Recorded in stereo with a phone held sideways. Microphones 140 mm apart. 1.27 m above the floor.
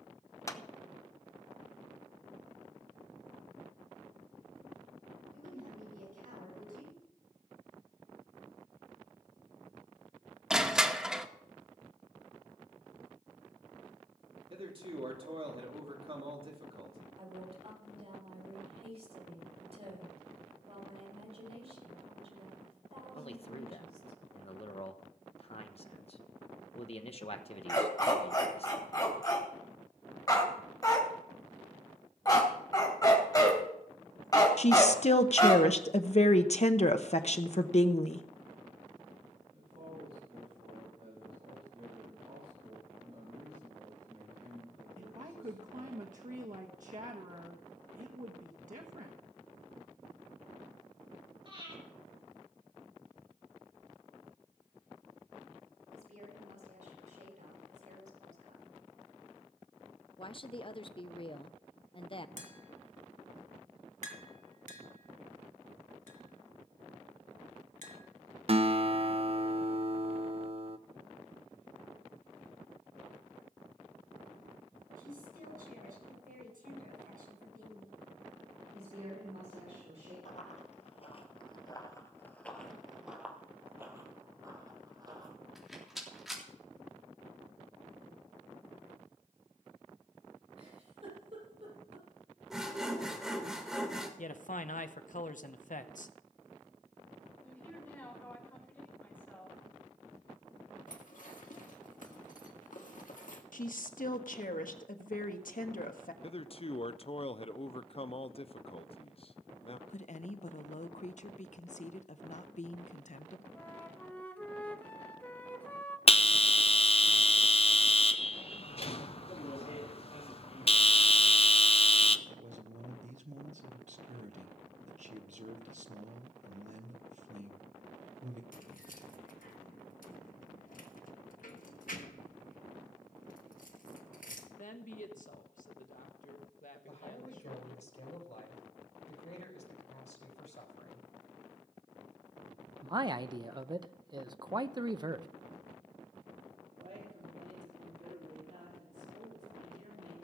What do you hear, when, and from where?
0.5 s a clap: 20° left (ahead or behind), 0.8 m
5.3 s a woman speaking: 85° right, 8.5 m
10.5 s crushing: 5° right (ahead or behind), 1.1 m
14.5 s a man speaking: 45° right (ahead or behind), 3 m
17.2 s a woman speaking: 50° right (ahead or behind), 5.5 m
23.1 s a man speaking: 45° left (ahead or behind), 1.2 m
27.7 s a dog barking: 25° left (ahead or behind), 3 m
34.6 s a woman speaking: 55° left (ahead or behind), 0.7 m
39.5 s a man speaking: 50° right (ahead or behind), 8 m
45.0 s a woman speaking: 70° right (ahead or behind), 1.4 m
51.5 s breathing: 40° right (ahead or behind), 5 m
55.9 s a woman speaking: 75° right (ahead or behind), 3.5 m
60.2 s a woman speaking: 40° left (ahead or behind), 0.6 m
62.4 s tapping: 65° right (ahead or behind), 2.5 m
68.5 s a guitar: 45° right (ahead or behind), 0.5 m
75.0 s a woman speaking: 85° right, 9.5 m
78.7 s a woman speaking: 60° right (ahead or behind), 4.5 m
80.2 s running footsteps: 60° left (ahead or behind), 2.5 m; by 85.3 s 30° right (ahead or behind), 3.5 m
85.5 s a rattle: centre (ahead or behind), 3.5 m
90.6 s a giggle: 50° right (ahead or behind), 7 m
92.5 s sawing: 5° right (ahead or behind), 2.5 m
94.2 s a man speaking: 70° left (ahead or behind), 0.9 m
97.4 s a woman speaking: 15° left (ahead or behind), 5 m
100.9 s dishes clattering: 70° left (ahead or behind), 1.8 m
103.5 s a woman speaking: 80° left, 1.3 m
106.2 s a man speaking: 45° left (ahead or behind), 0.5 m
109.9 s a woman speaking: 60° left (ahead or behind), 0.6 m
113.5 s a flute: 15° left (ahead or behind), 0.9 m
116.1 s a bell: 45° left (ahead or behind), 0.5 m
122.3 s a man speaking: 60° right (ahead or behind), 1.0 m
128.5 s keys jangling: 80° left, 1.4 m
134.6 s a woman speaking: 70° left (ahead or behind), 1.3 m
136.9 s a man speaking: 55° left (ahead or behind), 4.5 m
142.8 s a man speaking: 30° right (ahead or behind), 0.6 m
146.7 s a woman speaking: 60° right (ahead or behind), 3 m